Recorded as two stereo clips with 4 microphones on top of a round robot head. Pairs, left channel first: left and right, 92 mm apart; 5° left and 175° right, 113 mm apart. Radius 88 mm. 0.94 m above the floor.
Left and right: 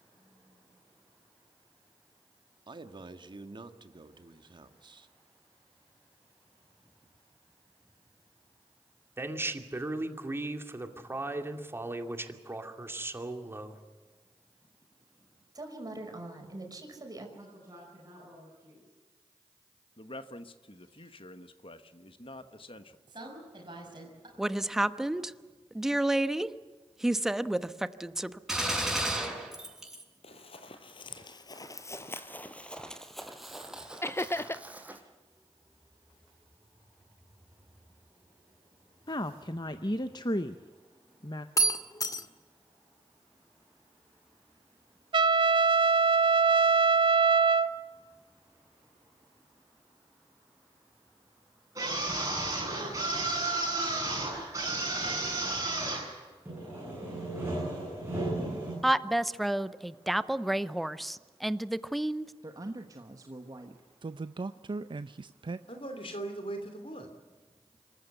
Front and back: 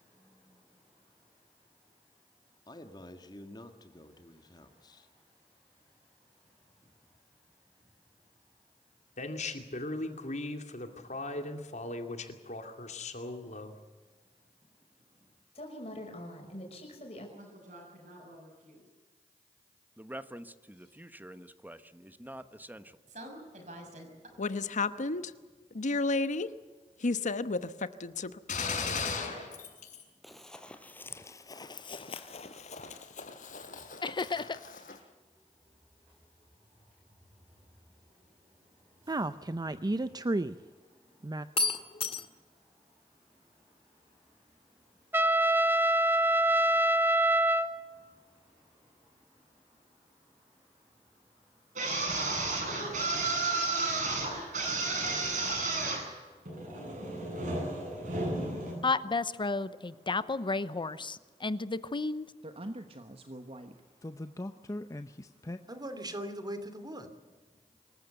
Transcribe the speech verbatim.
I advise you not to go to his house. Then she bitterly grieved for the pride and folly which had brought her so low. So he muttered on, and the cheeks of the Uncle John could not well refuse. The reference to the future in this question is not essential. Some advised it. What has happened, dear lady? He said with affected surprise. How can I eat a tree? Mac. Hot Best rode a dapple gray horse, and the queen. Their underjaws were white. So the doctor and his pet. I'm going to show you the way to the wood.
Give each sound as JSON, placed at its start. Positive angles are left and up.
{"t": 2.7, "sound": "a man speaking", "azimuth_deg": -55, "distance_m": 1.8}
{"t": 9.2, "sound": "a man speaking", "azimuth_deg": -25, "distance_m": 2.5}
{"t": 15.6, "sound": "a woman speaking", "azimuth_deg": -40, "distance_m": 6.0}
{"t": 17.4, "sound": "a woman speaking", "azimuth_deg": -160, "distance_m": 9.5}
{"t": 20.0, "sound": "a man speaking", "azimuth_deg": 110, "distance_m": 1.2}
{"t": 23.1, "sound": "a woman speaking", "azimuth_deg": -145, "distance_m": 6.0}
{"t": 24.4, "sound": "a woman speaking", "azimuth_deg": -5, "distance_m": 1.0}
{"t": 28.5, "sound": "a gunshot", "azimuth_deg": -5, "distance_m": 6.5}
{"t": 30.2, "sound": "running footsteps", "azimuth_deg": 90, "distance_m": 1.9}
{"t": 34.0, "sound": "laughter", "azimuth_deg": 35, "distance_m": 0.6}
{"t": 39.1, "sound": "a woman speaking", "azimuth_deg": 130, "distance_m": 0.6}
{"t": 41.6, "sound": "breaking glass", "azimuth_deg": 40, "distance_m": 1.7}
{"t": 45.1, "sound": "a trumpet", "azimuth_deg": -105, "distance_m": 1.0}
{"t": 51.8, "sound": "a scream", "azimuth_deg": -155, "distance_m": 9.0}
{"t": 56.5, "sound": "sawing", "azimuth_deg": -165, "distance_m": 9.5}
{"t": 58.8, "sound": "a woman speaking", "azimuth_deg": 0, "distance_m": 1.0}
{"t": 62.4, "sound": "a woman speaking", "azimuth_deg": -140, "distance_m": 1.2}
{"t": 64.0, "sound": "a man speaking", "azimuth_deg": -60, "distance_m": 0.6}
{"t": 65.7, "sound": "a man speaking", "azimuth_deg": 130, "distance_m": 3.0}